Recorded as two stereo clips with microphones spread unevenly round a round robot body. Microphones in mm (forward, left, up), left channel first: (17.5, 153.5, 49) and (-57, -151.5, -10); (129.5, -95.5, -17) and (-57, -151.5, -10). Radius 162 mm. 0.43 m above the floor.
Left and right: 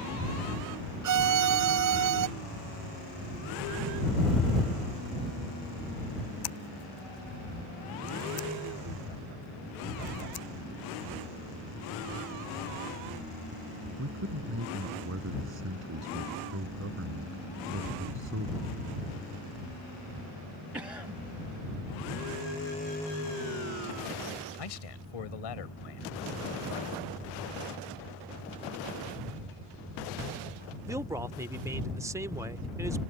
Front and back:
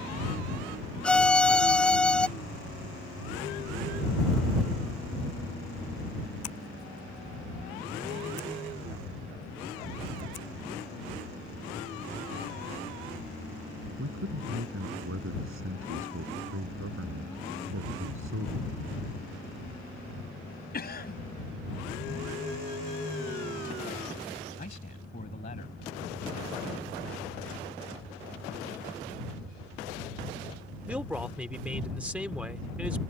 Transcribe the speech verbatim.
We couldn't make out whether the sentries were pro-government or pro-Soviet. I stand for the latter. Veal broth may be made in the same way and is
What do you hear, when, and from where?
1.0 s a violin: 70° right
6.4 s scissors: 55° left
14.0 s a man speaking: 155° right
20.7 s a cough: 20° right
24.6 s a man speaking: 80° left
30.9 s a man speaking: 85° right